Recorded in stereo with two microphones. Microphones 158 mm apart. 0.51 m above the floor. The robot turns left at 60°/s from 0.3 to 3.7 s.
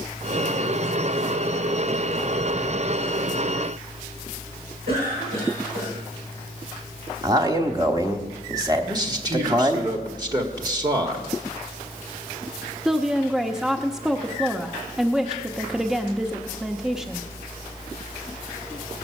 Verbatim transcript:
I am going, he said. Missus Teeter stood up and stepped aside. Sylvia and Grace often spoke of Flora and wished that they could again visit the plantation.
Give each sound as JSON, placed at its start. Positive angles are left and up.
{"t": 4.9, "sound": "a cough", "side_deg": -40, "distance_m": 5.5}
{"t": 7.2, "sound": "a man speaking", "side_deg": -20, "distance_m": 1.1}
{"t": 8.9, "sound": "a man speaking", "side_deg": -25, "distance_m": 1.6}
{"t": 12.8, "sound": "a woman speaking", "side_deg": -5, "distance_m": 0.7}